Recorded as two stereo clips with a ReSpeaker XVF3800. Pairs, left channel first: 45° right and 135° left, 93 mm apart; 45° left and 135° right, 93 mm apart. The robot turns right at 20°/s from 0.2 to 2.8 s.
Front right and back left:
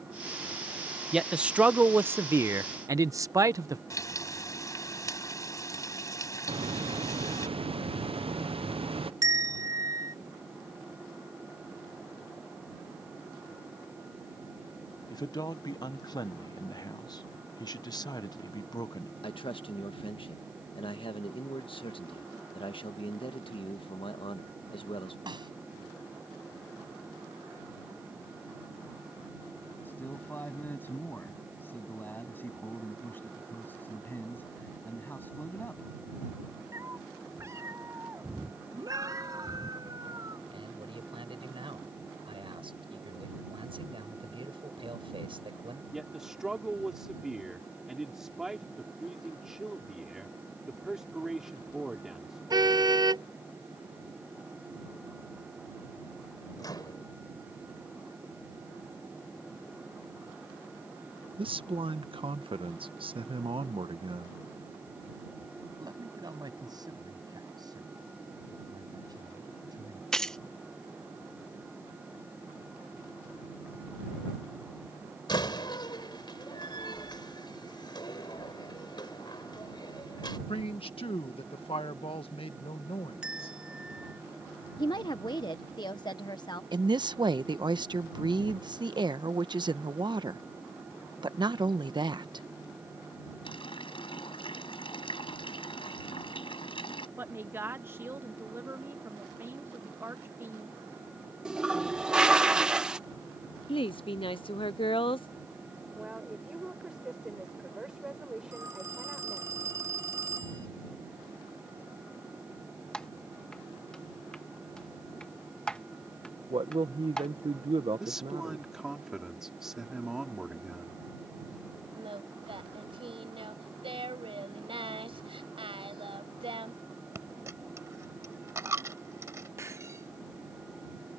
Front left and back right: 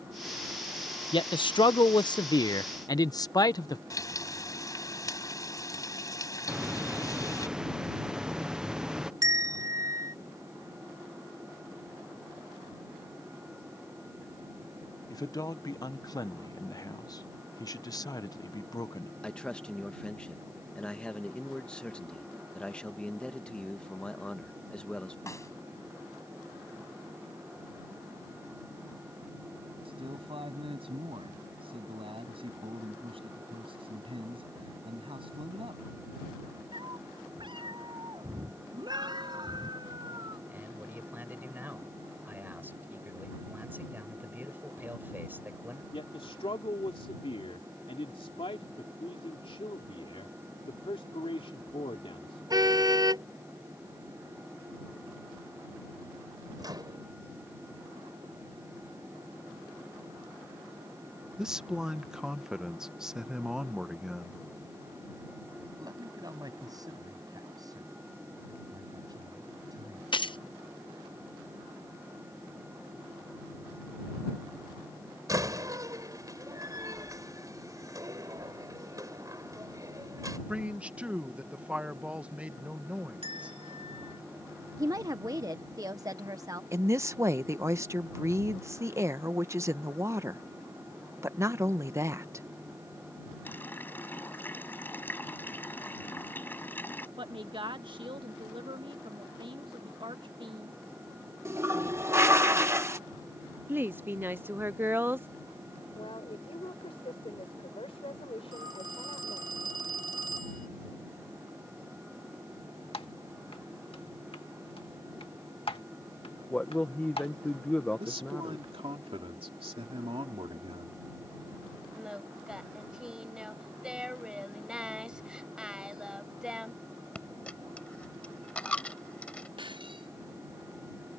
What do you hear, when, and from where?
1.1 s a man speaking: 50° left; by 3.8 s 85° left
3.9 s frying: straight ahead
6.5 s a hiss: 145° left
9.2 s a bell: straight behind
15.1 s a man speaking: straight ahead
19.2 s a man speaking: 35° right
25.3 s a snare drum: 100° left
29.9 s a man speaking: 115° right
36.7 s a cat meowing: 165° right
38.7 s a scream: 175° right
40.5 s a man speaking: 155° left
45.9 s a man speaking: 50° left
52.5 s a car horn: straight behind
56.6 s a microwave: 90° right
61.4 s a man speaking: 140° left
65.8 s a man speaking: straight behind
70.1 s keys jangling: 40° left
75.3 s a door slam: 80° right
80.5 s a man speaking: 60° right
83.2 s a bell: 145° right
84.8 s a woman speaking: 85° right
86.7 s a woman speaking: 170° left
93.5 s a running tap: 25° right
97.2 s a woman speaking: 160° right
101.5 s a toilet flushing: 155° right
103.7 s a woman speaking: 65° right
106.0 s a woman speaking: 55° left
108.5 s a phone ringing: 170° right
112.9 s typing on a keyboard: 35° left
116.5 s a man speaking: 120° left
118.0 s a man speaking: 140° right
121.9 s singing: 145° left
127.2 s a dropped coin: 110° left
129.6 s breaking glass: 165° right